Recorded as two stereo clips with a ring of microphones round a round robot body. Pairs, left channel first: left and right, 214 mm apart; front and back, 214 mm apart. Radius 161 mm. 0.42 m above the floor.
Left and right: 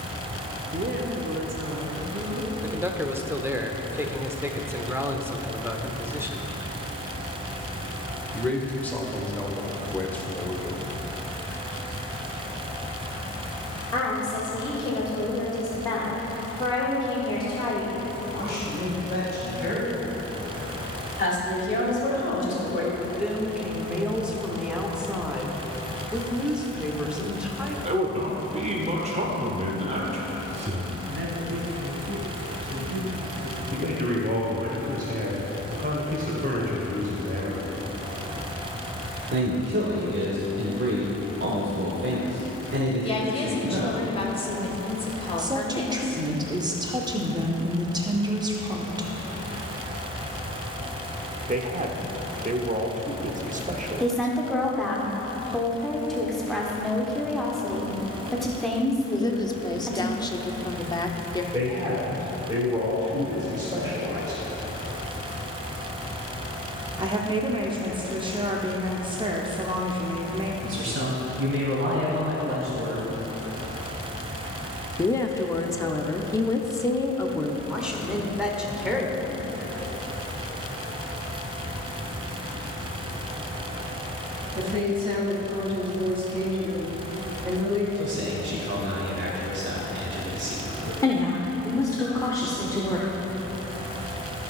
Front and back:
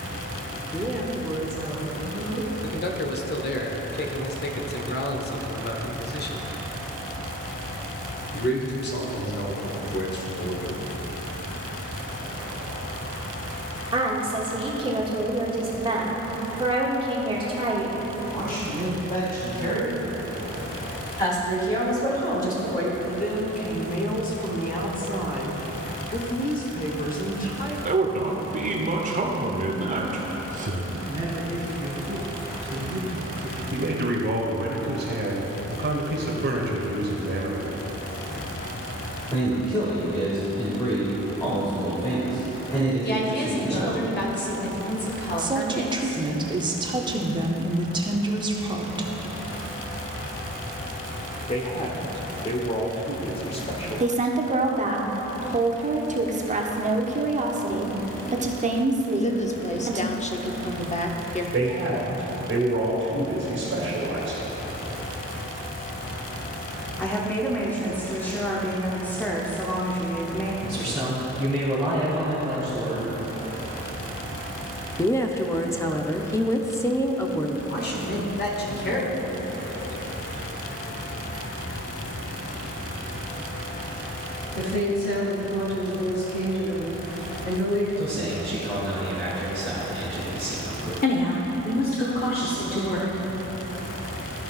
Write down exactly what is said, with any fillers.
The conductor was still there, taking his tickets and growling something about the position. He raised himself on the wedge from the window. Adam says that you came into a real decent man, for I only came here to try you. Why should you make that carrier? As the Giannis went home just before you then came mails from the outside with newspapers and type. There would not be much harm in that. He made the revolver right in his hand on a piece of furniture to use his hammer. Then you killed you guys in brief, almost all things. The ideas of children about the significance of color. Such a treatment is touching them in the tenderest part. They had. They were all completely special. They sent the girl back, told her to express no curiosity, but to feign sleep. Linda's place down, shaking from the back. Here. They had. They were all completely specialized. I have made arrangements to assure our being undisturbed so long as you may remain. Mister Son, you may rely on my pledge order. Soon afterwards, however, he went singing upward. Why should men fetch and carry? The faint sound of Thornton's voice came to them, and relieved of saying she called out the actor sound into the sea. Anyhow, we must go cautiously to work.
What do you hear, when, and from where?
0.7 s a woman speaking: 90° right, 1.0 m; by 2.5 s 105° right, 2.5 m
2.6 s a man speaking: 15° right, 1.0 m
8.3 s a man speaking: 10° left, 1.8 m
13.9 s a woman speaking: 140° left, 1.5 m
18.3 s a man speaking: 50° left, 2.5 m
21.2 s a woman speaking: 45° left, 3 m
23.0 s a woman speaking: 5° right, 1.7 m
27.9 s a man speaking: 140° right, 1.0 m
31.1 s a man speaking: 60° right, 3 m
33.7 s a man speaking: 145° right, 1.5 m
39.3 s a man speaking: 75° right, 1.3 m
43.0 s a woman speaking: 30° left, 2 m
45.4 s a woman speaking: 140° right, 0.8 m
51.5 s a man speaking: 50° right, 1.0 m
54.0 s a woman speaking: 175° left, 1.0 m
59.1 s a woman speaking: 30° left, 0.9 m
61.5 s a man speaking: 165° right, 2.5 m
67.0 s a woman speaking: 70° right, 0.9 m
70.6 s a man speaking: 80° right, 3 m
75.0 s a woman speaking: 50° left, 0.8 m
77.7 s a man speaking: 5° right, 1.8 m
84.5 s a woman speaking: 25° right, 3 m
88.0 s a man speaking: 85° right, 1.9 m
91.0 s a woman speaking: 20° left, 1.3 m